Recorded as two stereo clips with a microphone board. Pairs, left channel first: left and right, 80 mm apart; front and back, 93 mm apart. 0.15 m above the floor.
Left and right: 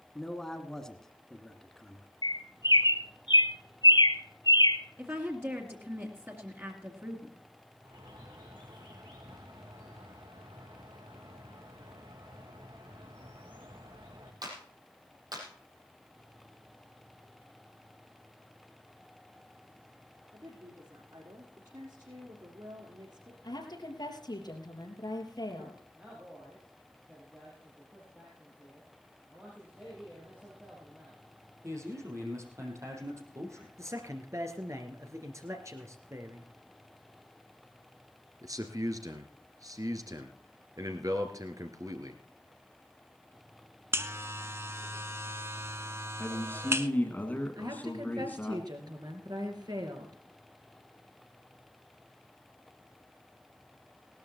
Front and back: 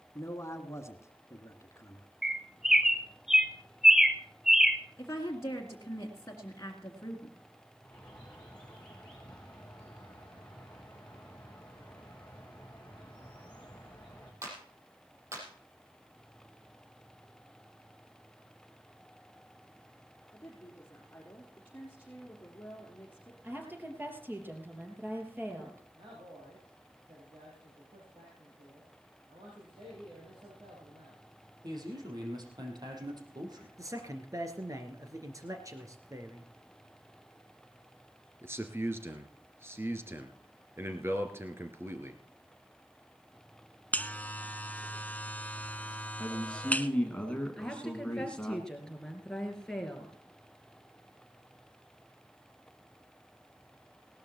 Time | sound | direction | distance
0.1 | a man speaking | 10° left | 1.7 m
2.2 | a bird | 95° left | 1.2 m
5.0 | a woman speaking | 45° right | 2 m
7.8 | a bird | 80° right | 4 m
14.4 | a clap | 125° right | 5 m
20.3 | a woman speaking | 65° right | 4 m
23.4 | a woman speaking | 115° left | 3.5 m
25.9 | a man speaking | 165° right | 5.5 m
31.6 | a man speaking | 140° right | 4.5 m
33.8 | a man speaking | 135° right | 2.5 m
38.4 | a man speaking | 120° right | 2 m
43.9 | a buzzer | 60° right | 0.6 m
46.2 | a man speaking | 60° left | 1.6 m
47.6 | a woman speaking | 80° right | 3 m